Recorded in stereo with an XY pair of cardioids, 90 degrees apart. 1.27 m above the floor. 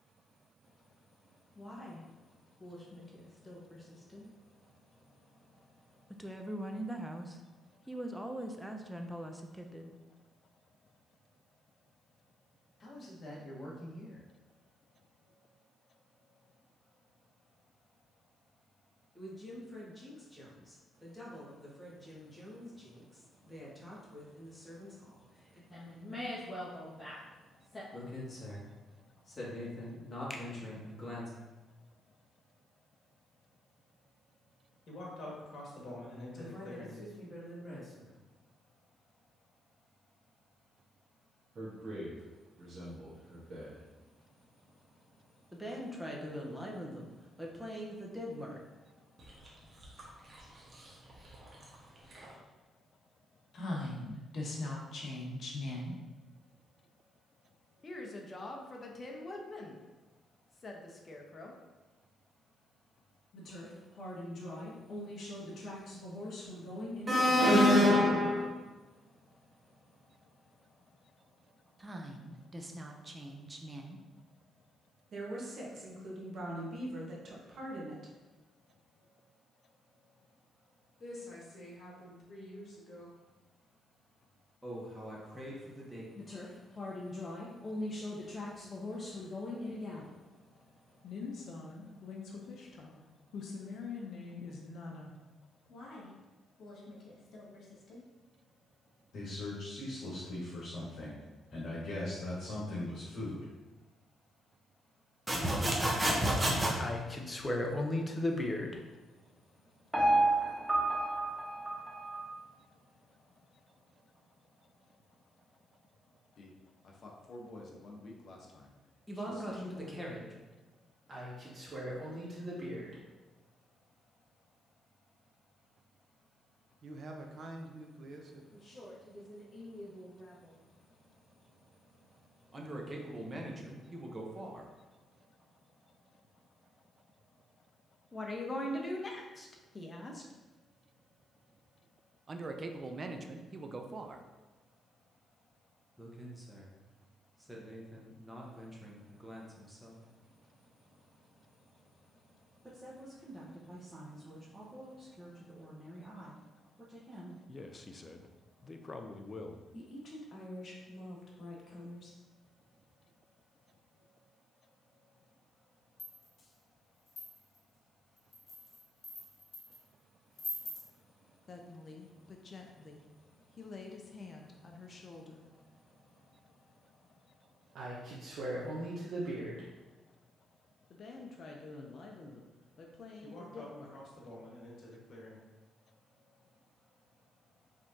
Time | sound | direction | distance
1.6 | a woman speaking | 15° left | 1.0 m
6.1 | a woman speaking | 5° right | 0.6 m
12.8 | a man speaking | 40° left | 1.4 m
19.1 | a woman speaking | straight ahead | 1.8 m
25.7 | a woman speaking | 20° left | 1.5 m
27.9 | a man speaking | 35° left | 2 m
30.3 | a finger snap | 15° left | 0.6 m
34.9 | a man speaking | 60° left | 1.8 m
36.3 | a man speaking | 25° left | 2 m
41.5 | a man speaking | 50° right | 1.4 m
45.5 | a woman speaking | 5° right | 1.0 m
49.2 | chewing | 40° right | 1.2 m
53.5 | a woman speaking | 55° left | 1.1 m
57.8 | a woman speaking | 35° left | 0.9 m
63.3 | a woman speaking | 65° left | 2 m
67.1 | an alarm | 30° right | 0.8 m
71.8 | a woman speaking | 25° right | 0.8 m
75.1 | a woman speaking | 60° right | 1.4 m
81.0 | a woman speaking | 50° left | 2 m
84.6 | a man speaking | 15° right | 1.8 m
86.2 | a woman speaking | 25° left | 0.8 m
91.0 | a woman speaking | 65° left | 0.7 m
95.7 | a woman speaking | 65° left | 1.8 m
99.1 | a man speaking | 60° left | 1.6 m
105.3 | sawing | 20° right | 0.9 m
106.8 | a man speaking | 20° left | 0.8 m
109.9 | a piano | 15° right | 1.1 m
116.4 | a man speaking | 55° left | 1.0 m
119.1 | a man speaking | 5° right | 1.2 m
121.1 | a man speaking | 40° right | 1.9 m
126.8 | a man speaking | 60° right | 0.8 m
128.5 | a woman speaking | 30° left | 1.5 m
132.5 | a man speaking | 35° right | 0.9 m
138.1 | a woman speaking | 25° left | 1.0 m
142.3 | a man speaking | 40° right | 0.5 m
146.0 | a man speaking | 10° right | 1.2 m
152.6 | a woman speaking | 15° right | 1.1 m
157.5 | a man speaking | 30° left | 0.6 m
159.7 | a woman speaking | 50° left | 1.5 m
166.0 | a rattle | 50° left | 1.5 m
171.5 | a woman speaking | 35° left | 0.6 m
177.8 | a man speaking | 70° right | 0.8 m
180.9 | a woman speaking | 50° left | 0.6 m
183.2 | a man speaking | 60° left | 1.6 m